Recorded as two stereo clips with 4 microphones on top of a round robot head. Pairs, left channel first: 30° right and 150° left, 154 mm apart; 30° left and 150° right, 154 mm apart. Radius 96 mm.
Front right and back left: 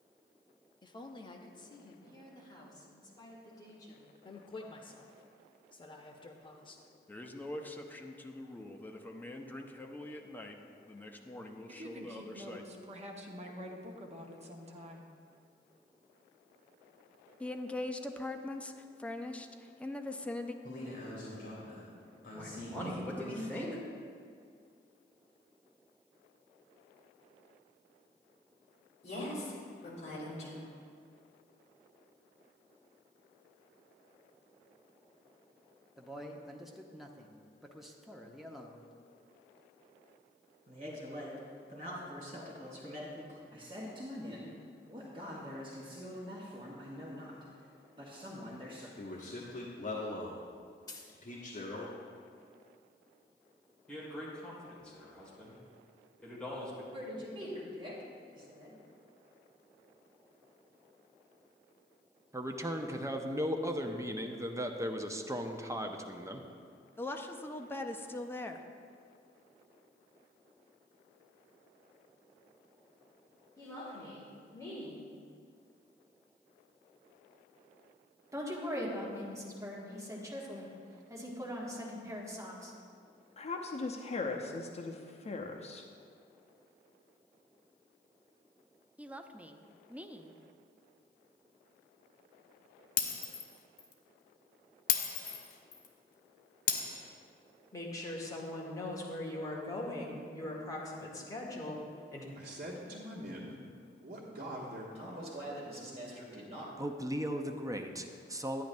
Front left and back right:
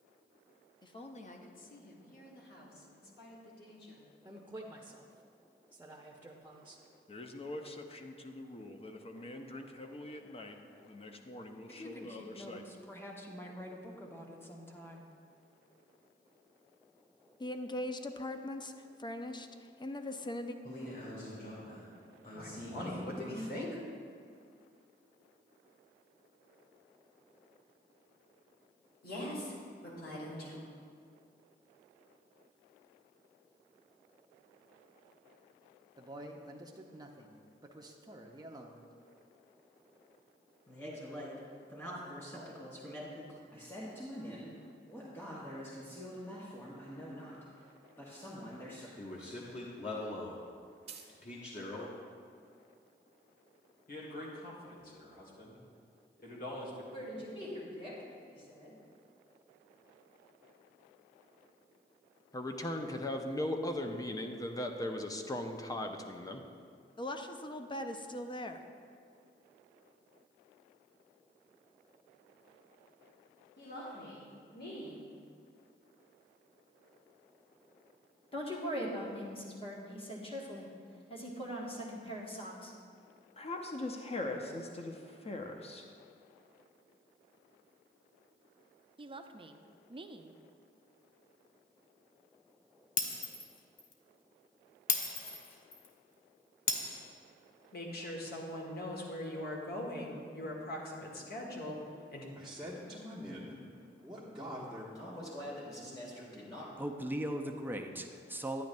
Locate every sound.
0.8 s a woman speaking: straight ahead, 0.7 m; by 4.1 s 35° left, 3.5 m
4.2 s a man speaking: 75° right, 0.7 m
7.1 s a man speaking: 40° left, 0.8 m
11.7 s a woman speaking: 105° left, 1.2 m
17.4 s a woman speaking: 40° left, 0.5 m
20.6 s a man speaking: straight ahead, 3.5 m
22.3 s a man speaking: 45° left, 2 m
29.0 s a woman speaking: 15° left, 3 m
36.0 s a man speaking: 125° right, 0.7 m
40.7 s a man speaking: 105° left, 3.5 m
43.5 s a man speaking: 105° left, 1.4 m
49.0 s a man speaking: straight ahead, 1.2 m
50.9 s a dropped coin: 100° right, 0.6 m
53.9 s a man speaking: 50° left, 3 m
56.9 s a woman speaking: 90° left, 3 m
62.3 s a man speaking: 85° left, 0.6 m
67.0 s a woman speaking: 30° left, 0.6 m
73.6 s a woman speaking: 40° left, 1.9 m
78.3 s a woman speaking: 80° left, 1.8 m
83.4 s a woman speaking: straight ahead, 0.7 m
89.0 s a woman speaking: 140° right, 0.6 m
93.0 s breaking glass: 5° right, 0.9 m
97.7 s a woman speaking: 35° left, 1.7 m
102.3 s a man speaking: 125° left, 1.3 m
105.0 s a man speaking: 100° left, 3 m
106.8 s a man speaking: 155° left, 0.6 m